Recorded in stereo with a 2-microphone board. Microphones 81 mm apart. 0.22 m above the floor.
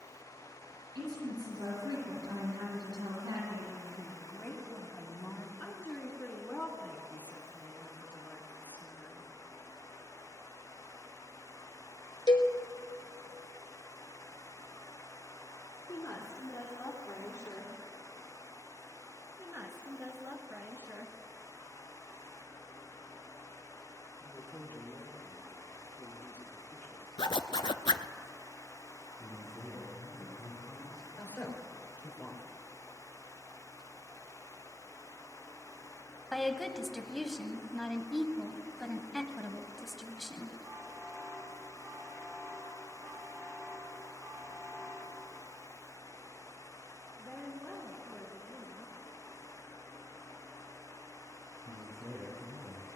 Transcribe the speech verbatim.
Instances are frequent on inhabited Telepathy. Great one, Mom. I'm doing pretty well, thank you. He must. He does love Frank, sure. He must. He does love Frank, sure. By a good distribution, not an equal, but an equitable distribution. Very well,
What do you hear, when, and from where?
0.9 s a woman speaking: 60° right (ahead or behind), 8.5 m
3.8 s a woman speaking: 30° left (ahead or behind), 1.8 m
5.6 s a woman speaking: 20° left (ahead or behind), 3 m
12.3 s a cowbell: 70° left (ahead or behind), 1.7 m
15.9 s a woman speaking: 45° left (ahead or behind), 4.5 m
19.4 s a woman speaking: 25° right (ahead or behind), 2.5 m
24.2 s a man speaking: 30° left (ahead or behind), 4.5 m
27.2 s a zipper: 80° left, 0.5 m
29.1 s a man speaking: 10° right (ahead or behind), 7.5 m
31.2 s a man speaking: 25° left (ahead or behind), 4.5 m
36.3 s a woman speaking: 5° left (ahead or behind), 1.2 m
40.6 s a buzzer: 30° right (ahead or behind), 6 m
47.2 s a woman speaking: centre (ahead or behind), 4 m
51.6 s a man speaking: 40° right (ahead or behind), 4 m